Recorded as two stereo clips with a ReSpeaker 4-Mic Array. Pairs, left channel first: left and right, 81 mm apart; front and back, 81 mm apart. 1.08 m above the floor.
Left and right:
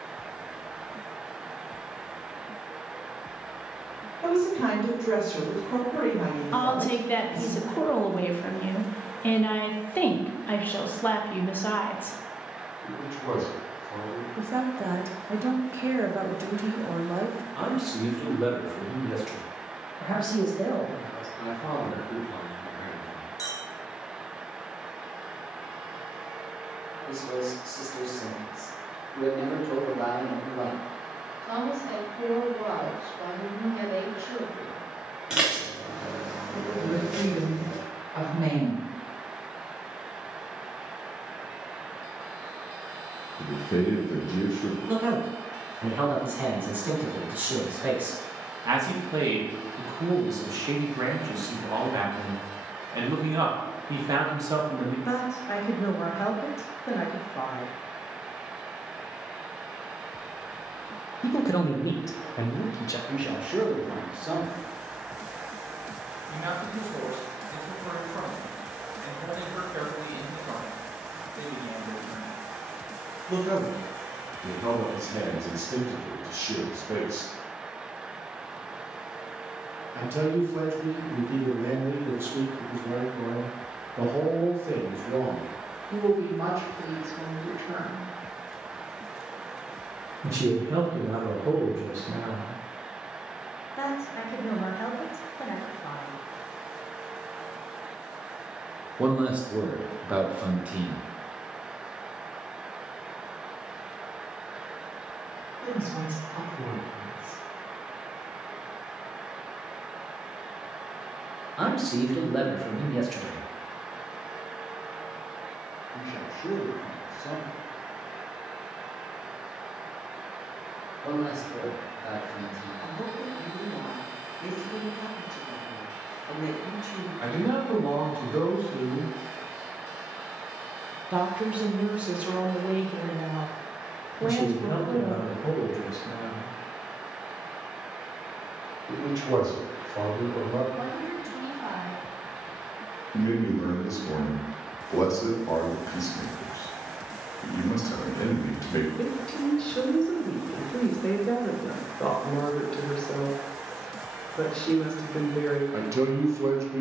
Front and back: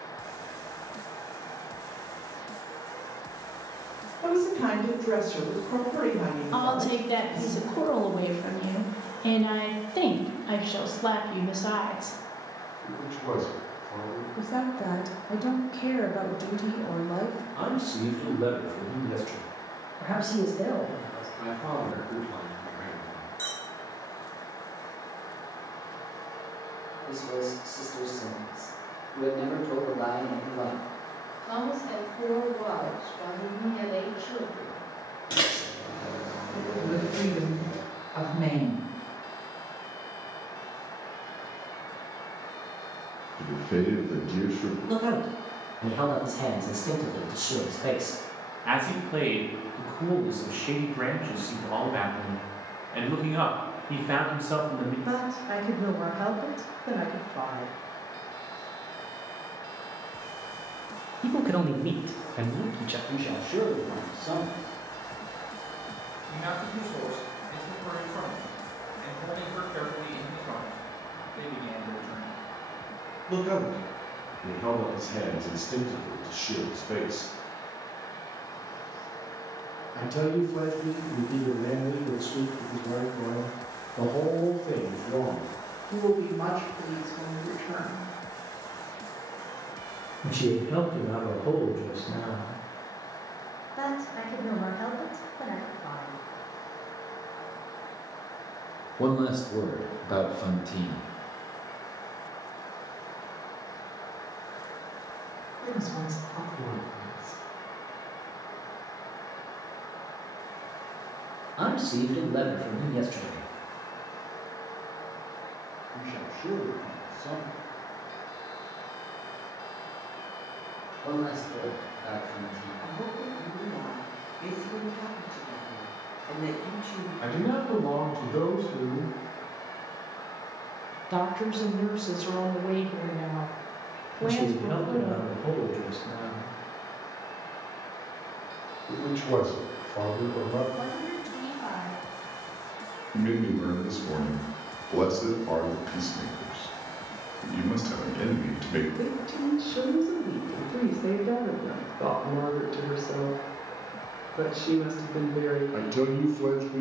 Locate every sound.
4.2 s a woman speaking: straight ahead, 1.9 m
6.5 s a woman speaking: 25° left, 0.6 m
12.8 s a man speaking: 35° right, 2 m
14.4 s a woman speaking: 30° right, 0.6 m
17.6 s a man speaking: 175° right, 1.1 m
20.0 s a man speaking: 80° left, 1.4 m
21.4 s a man speaking: 115° left, 1.2 m
23.4 s a clink: 55° left, 0.6 m
27.1 s a man speaking: 20° left, 2 m
31.4 s a woman speaking: 35° right, 1.7 m
35.3 s dishes clattering: 10° right, 1.3 m
36.8 s a woman speaking: 60° right, 1.6 m
43.4 s a man speaking: 95° left, 0.6 m
44.9 s a man speaking: 155° right, 1.4 m
48.6 s a man speaking: 120° right, 1.0 m
55.0 s a woman speaking: 145° left, 0.6 m
61.2 s a man speaking: 120° left, 0.5 m
63.1 s a man speaking: 165° right, 1.0 m
66.3 s a man speaking: 135° right, 0.8 m
73.3 s a man speaking: 80° right, 0.9 m
80.0 s a man speaking: 30° right, 1.1 m
85.9 s a woman speaking: 135° right, 1.3 m
90.2 s a man speaking: 50° right, 0.8 m
93.8 s a woman speaking: 35° left, 0.7 m
99.0 s a man speaking: 15° right, 0.7 m
105.6 s a woman speaking: 20° left, 2 m
111.6 s a man speaking: straight behind, 1.0 m
115.9 s a man speaking: 135° left, 0.8 m
121.0 s a man speaking: 40° right, 2.0 m
122.8 s a woman speaking: 65° left, 1.1 m
127.2 s a man speaking: 20° right, 1.5 m
131.1 s a woman speaking: 120° right, 0.6 m
134.2 s a man speaking: 80° left, 0.9 m
138.9 s a man speaking: 55° right, 1.9 m
140.7 s a woman speaking: 40° right, 0.8 m
143.1 s a man speaking: 85° left, 1.0 m
149.0 s a woman speaking: 170° left, 0.8 m
155.7 s a man speaking: 135° right, 0.6 m